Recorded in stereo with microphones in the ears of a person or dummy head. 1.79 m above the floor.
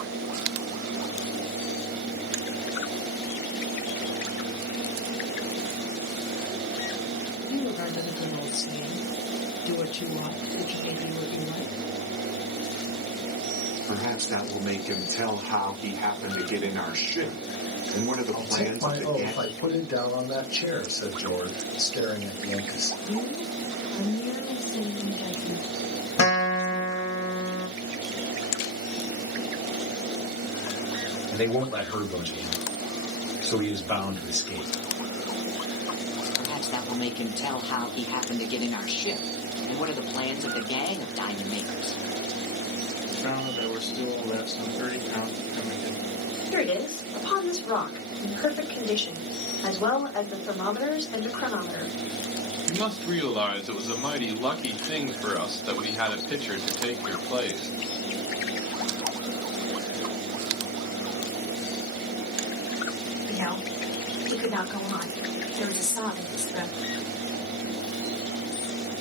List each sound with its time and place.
7.5 s a woman speaking: 50° left (ahead or behind), 0.9 m
13.9 s a man speaking: 60° right (ahead or behind), 0.7 m
18.3 s a man speaking: 50° left (ahead or behind), 1.5 m
23.0 s a woman speaking: 30° left (ahead or behind), 1.1 m
26.2 s a guitar: 75° left (ahead or behind), 1.0 m
31.3 s a man speaking: 10° left (ahead or behind), 1.4 m
36.4 s a man speaking: 25° left (ahead or behind), 0.6 m
43.1 s a man speaking: 65° left (ahead or behind), 1.1 m
46.5 s a woman speaking: 25° left (ahead or behind), 1.5 m
52.7 s a man speaking: 5° left (ahead or behind), 0.6 m
63.3 s a woman speaking: 5° left (ahead or behind), 1.4 m